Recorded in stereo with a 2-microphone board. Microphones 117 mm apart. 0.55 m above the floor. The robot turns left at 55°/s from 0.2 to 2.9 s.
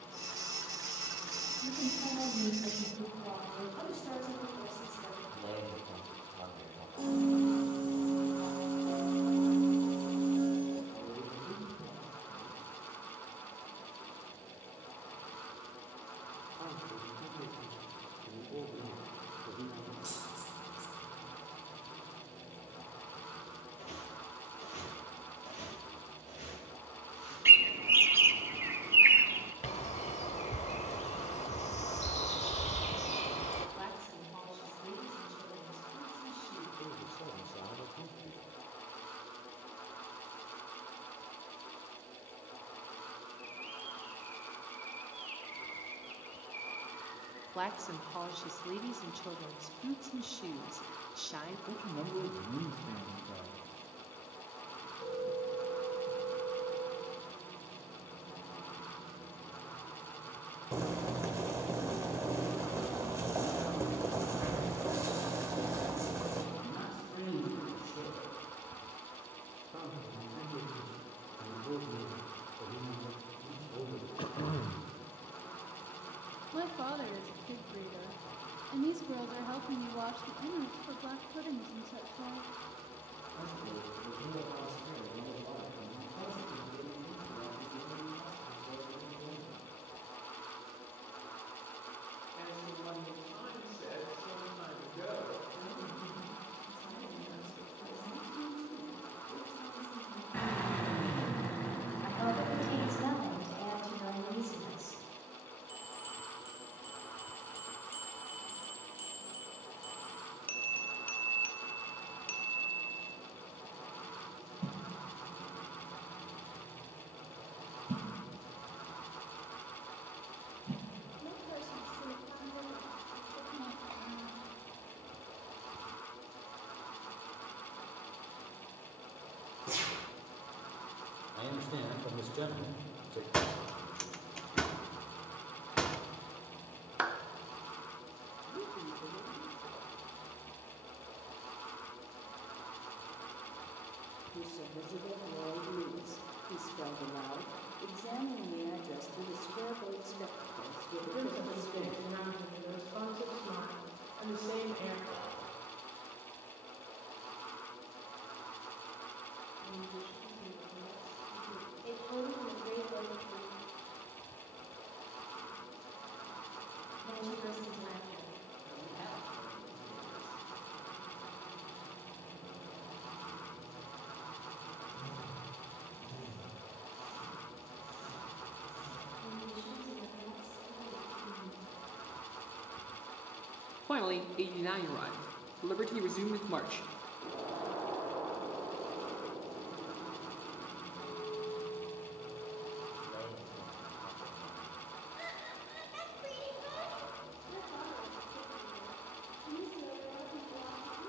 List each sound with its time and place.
1.6 s a woman speaking: 55° left, 3 m; by 3.7 s 15° right, 3 m
3.8 s a woman speaking: 5° left (ahead or behind), 4.5 m
5.3 s a man speaking: 55° right (ahead or behind), 2.5 m
7.0 s a piano: 45° right (ahead or behind), 1.8 m
10.9 s a man speaking: 25° right (ahead or behind), 6.5 m
16.6 s a man speaking: 40° right (ahead or behind), 1.6 m
20.0 s a dropped coin: 75° left (ahead or behind), 7 m
23.8 s footsteps: 80° left, 3.5 m; by 27.4 s 85° left, 8.5 m
27.4 s a bird: 20° right (ahead or behind), 0.5 m
29.6 s a bird: 75° left (ahead or behind), 0.9 m
33.8 s a woman speaking: 10° left (ahead or behind), 4 m
36.8 s a man speaking: 60° left (ahead or behind), 1.2 m
43.3 s a bird: 75° right (ahead or behind), 2 m
47.5 s a woman speaking: 5° right (ahead or behind), 0.8 m
51.7 s a man speaking: 25° right (ahead or behind), 0.9 m
55.0 s a phone ringing: 50° left (ahead or behind), 5 m
60.7 s boiling: 25° right (ahead or behind), 1.7 m
66.5 s a man speaking: 35° left (ahead or behind), 5.5 m
69.7 s a man speaking: 30° right (ahead or behind), 2 m
74.2 s throat clearing: 45° left (ahead or behind), 0.7 m
76.5 s a woman speaking: 35° right (ahead or behind), 0.7 m
83.4 s a man speaking: 75° right (ahead or behind), 3.5 m
86.1 s a man speaking: 80° left, 6.5 m
92.3 s a woman speaking: 20° left (ahead or behind), 6.5 m
95.5 s a woman speaking: 40° left (ahead or behind), 4.5 m
100.3 s a drill: 20° left (ahead or behind), 2.5 m
102.0 s a woman speaking: 25° left (ahead or behind), 4 m
105.7 s a bell: 55° left (ahead or behind), 3 m
110.5 s a bell: 15° left (ahead or behind), 0.7 m
114.6 s a whoosh: 70° right (ahead or behind), 1.8 m
121.2 s a woman speaking: 50° left (ahead or behind), 1.7 m
123.5 s a child speaking: 40° right (ahead or behind), 2 m
129.7 s a gunshot: 20° right (ahead or behind), 5.5 m
131.3 s a man speaking: 45° right (ahead or behind), 1.5 m
133.3 s a door slam: 5° left (ahead or behind), 0.8 m
137.0 s a clap: 15° right (ahead or behind), 0.9 m
138.4 s a woman speaking: 20° right (ahead or behind), 1.5 m
144.3 s a woman speaking: 25° left (ahead or behind), 1.6 m
151.0 s a woman speaking: 45° right (ahead or behind), 1.9 m
155.1 s whispering: 15° right (ahead or behind), 3.5 m
159.6 s a woman speaking: 80° left, 8.5 m
161.8 s a woman speaking: 65° left (ahead or behind), 3 m
167.0 s a woman speaking: 10° right (ahead or behind), 5 m
168.6 s a man speaking: 20° left (ahead or behind), 4.5 m
174.8 s a whoosh: 65° left (ahead or behind), 8 m
179.2 s a woman speaking: 45° left (ahead or behind), 5.5 m
183.9 s a man speaking: 10° left (ahead or behind), 0.8 m
187.2 s an explosion: 20° right (ahead or behind), 5.5 m
191.0 s a clink: 45° left (ahead or behind), 8 m
193.0 s a man speaking: 40° left (ahead or behind), 1.8 m
195.2 s laughter: 5° right (ahead or behind), 3 m
197.5 s a woman speaking: 55° left (ahead or behind), 2 m